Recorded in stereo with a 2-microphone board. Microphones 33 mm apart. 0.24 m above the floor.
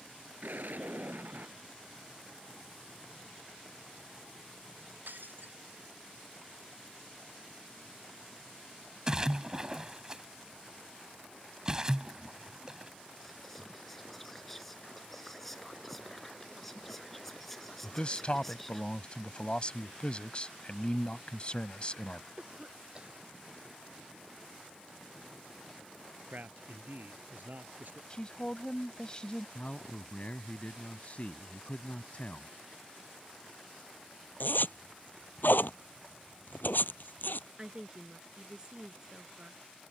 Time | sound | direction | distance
0.4 | an explosion | 75° right (ahead or behind) | ?
5.1 | breaking glass | 85° right | ?
9.1 | a splash | 20° right (ahead or behind) | ?
13.2 | whispering | 5° left (ahead or behind) | ?
17.8 | a man speaking | 35° left (ahead or behind) | ?
22.4 | a cough | 35° right (ahead or behind) | ?
26.3 | a man speaking | 65° right (ahead or behind) | ?
28.1 | a woman speaking | 30° left (ahead or behind) | ?
29.6 | a man speaking | 45° left (ahead or behind) | ?
34.4 | a zipper | 80° left | ?
37.6 | a woman speaking | 25° right (ahead or behind) | ?